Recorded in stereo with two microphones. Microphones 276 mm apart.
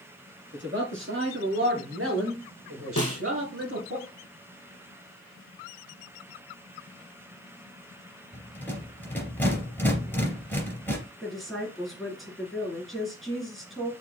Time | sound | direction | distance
0.5 | a man speaking | 45° right (ahead or behind) | 2.5 m
3.0 | a snare drum | 60° left (ahead or behind) | 1.2 m
8.3 | a rattle | 5° left (ahead or behind) | 2.5 m
11.2 | a woman speaking | centre (ahead or behind) | 2.5 m